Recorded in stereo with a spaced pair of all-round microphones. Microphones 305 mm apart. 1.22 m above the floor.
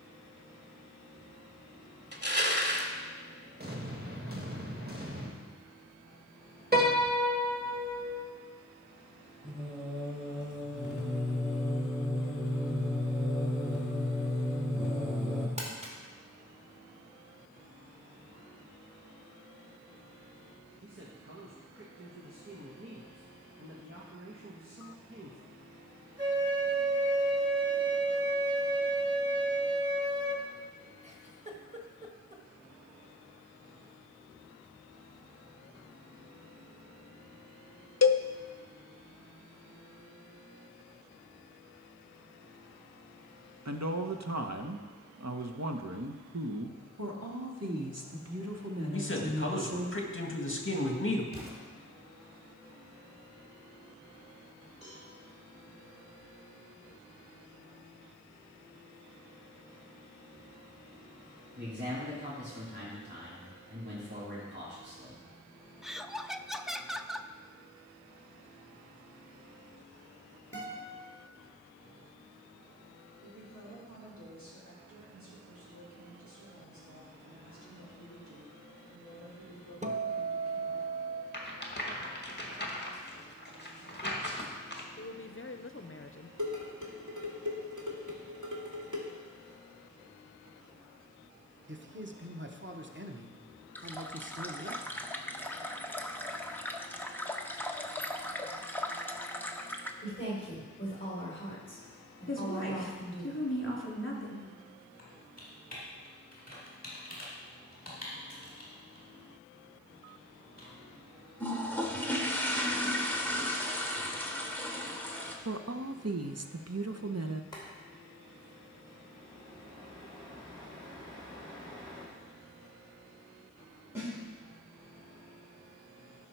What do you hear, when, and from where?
2.1 s crushing: 35° right (ahead or behind), 1.2 m
3.6 s an explosion: 30° right (ahead or behind), 1.6 m
6.7 s a piano: 30° right (ahead or behind), 1.3 m
9.4 s singing: 5° right (ahead or behind), 2.5 m
15.6 s crumpling: 20° right (ahead or behind), 2 m
20.8 s a man speaking: 45° right (ahead or behind), 1.4 m
26.2 s a flute: 35° right (ahead or behind), 1.9 m
31.0 s a giggle: 20° right (ahead or behind), 1.2 m
38.0 s a cowbell: 60° left (ahead or behind), 0.5 m
43.6 s a man speaking: 60° right (ahead or behind), 0.9 m
47.0 s a woman speaking: 55° right (ahead or behind), 1.7 m
48.9 s a man speaking: 40° left (ahead or behind), 1.7 m
51.3 s an explosion: 25° right (ahead or behind), 4 m
54.8 s a cowbell: 20° left (ahead or behind), 4.5 m
61.6 s a man speaking: 35° right (ahead or behind), 3 m
65.8 s laughter: centre (ahead or behind), 0.5 m
70.5 s a guitar: 10° left (ahead or behind), 4 m
73.2 s a woman speaking: 65° right (ahead or behind), 4 m
79.8 s a guitar: 25° right (ahead or behind), 0.8 m
81.3 s a rattle: 35° left (ahead or behind), 1.7 m
85.0 s a woman speaking: 45° left (ahead or behind), 0.6 m
86.4 s dishes clattering: 75° right (ahead or behind), 2 m
91.7 s a man speaking: 40° right (ahead or behind), 1.0 m
93.8 s a running tap: 5° left (ahead or behind), 0.7 m
100.0 s a woman speaking: 20° left (ahead or behind), 4 m
102.3 s a woman speaking: 40° left (ahead or behind), 3 m
105.0 s typing on a keyboard: 30° left (ahead or behind), 3.5 m
111.4 s a toilet flushing: 5° left (ahead or behind), 1.4 m
115.5 s a woman speaking: 55° right (ahead or behind), 0.6 m
117.5 s boiling: 15° left (ahead or behind), 3 m
124.0 s a snare drum: 10° right (ahead or behind), 5.5 m